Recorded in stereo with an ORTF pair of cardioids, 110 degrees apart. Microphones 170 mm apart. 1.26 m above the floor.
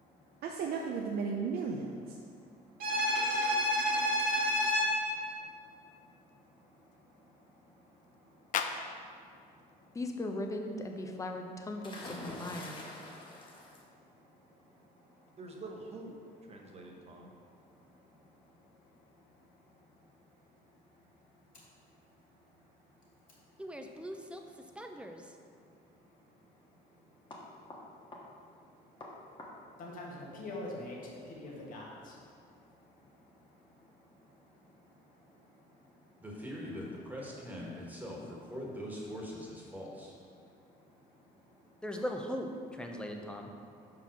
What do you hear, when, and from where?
0.4 s a woman speaking: 65° right, 0.6 m
2.8 s a violin: 65° right, 2.5 m
8.5 s a clap: 50° left, 0.5 m
9.9 s a woman speaking: 20° left, 0.7 m
11.8 s a splash: 30° left, 1.2 m
15.4 s a man speaking: 40° right, 1.1 m
21.5 s scissors: 60° left, 2.5 m
23.6 s a woman speaking: 5° right, 0.6 m
27.3 s knocking: 30° left, 1.4 m
29.8 s a man speaking: 55° left, 1.8 m
36.2 s a man speaking: 10° right, 1.6 m
41.8 s a man speaking: 5° left, 0.7 m